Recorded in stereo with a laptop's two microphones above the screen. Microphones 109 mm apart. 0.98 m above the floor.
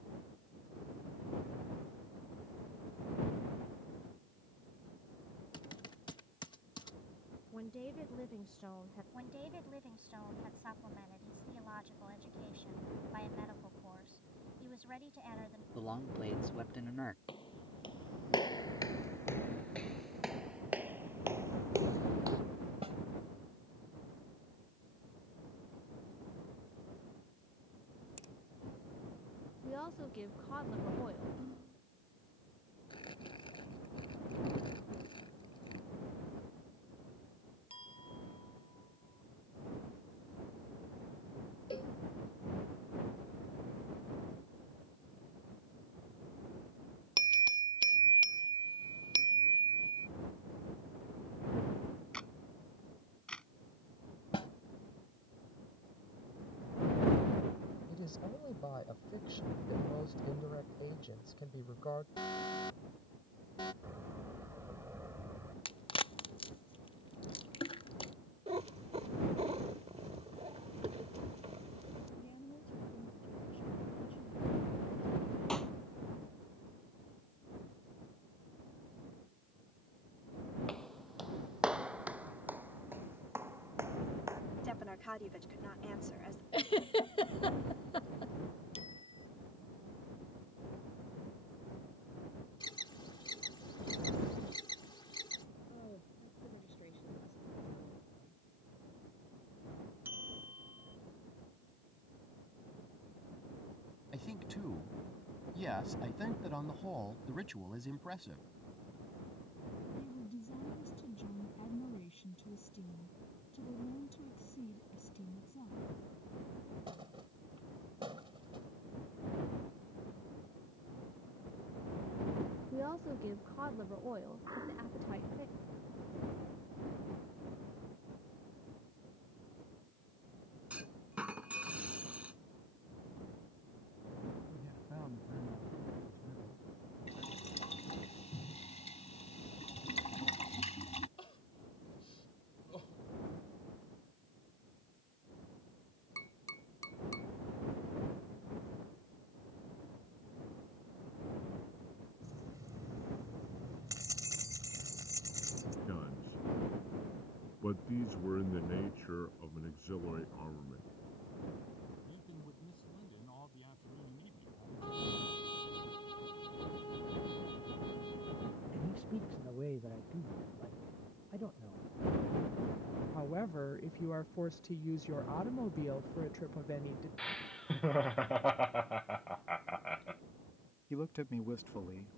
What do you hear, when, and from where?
5.5 s typing on a keyboard: 45° left (ahead or behind)
7.5 s a woman speaking: 5° left (ahead or behind)
9.1 s a woman speaking: 10° right (ahead or behind)
15.8 s a man speaking: 10° left (ahead or behind)
17.3 s footsteps: 55° left (ahead or behind); by 22.4 s 35° right (ahead or behind)
22.8 s a snare drum: 65° right (ahead or behind)
28.2 s a finger snap: 80° right
29.6 s a woman speaking: 5° left (ahead or behind)
31.4 s hammering: 40° right (ahead or behind)
32.9 s crumpling: 50° left (ahead or behind)
37.7 s a clink: 55° left (ahead or behind)
41.7 s a cowbell: 50° left (ahead or behind)
47.2 s a bell: 45° right (ahead or behind)
52.1 s a camera shutter: 10° left (ahead or behind)
54.3 s a snare drum: 55° left (ahead or behind)
57.9 s a woman speaking: 45° left (ahead or behind)
62.2 s an alarm: 45° left (ahead or behind)
63.8 s a door slam: 25° right (ahead or behind)
65.7 s a crack: 55° left (ahead or behind)
68.5 s a cat meowing: 70° right (ahead or behind)
72.2 s a woman speaking: 55° left (ahead or behind)
75.5 s a pop: 5° left (ahead or behind)
80.7 s footsteps: 5° left (ahead or behind); by 84.4 s 25° right (ahead or behind)
84.6 s a woman speaking: 5° left (ahead or behind)
86.5 s a giggle: 50° left (ahead or behind)
88.8 s a bicycle bell: 60° left (ahead or behind)
92.6 s an alarm: 45° left (ahead or behind)
95.7 s a woman speaking: 75° left (ahead or behind)
100.0 s a bell: 20° right (ahead or behind)
104.1 s a man speaking: 5° right (ahead or behind)
109.9 s a woman speaking: 65° left (ahead or behind)
116.9 s a thud: 50° right (ahead or behind)
122.7 s a woman speaking: 25° right (ahead or behind)
124.5 s a clunk: 35° right (ahead or behind)
130.7 s a clunk: 10° right (ahead or behind)
134.5 s a man speaking: 25° right (ahead or behind)
137.1 s boiling: 80° left
141.2 s crying: 60° left (ahead or behind)
146.2 s tapping: 30° left (ahead or behind)
152.2 s keys jangling: 35° right (ahead or behind)
155.9 s a man speaking: 25° left (ahead or behind)
162.1 s a man speaking: 50° left (ahead or behind)
164.8 s a trumpet: 45° left (ahead or behind)
168.7 s a man speaking: 15° right (ahead or behind)
173.1 s a woman speaking: 30° left (ahead or behind)
177.2 s laughter: 5° left (ahead or behind)
180.9 s a man speaking: 20° left (ahead or behind)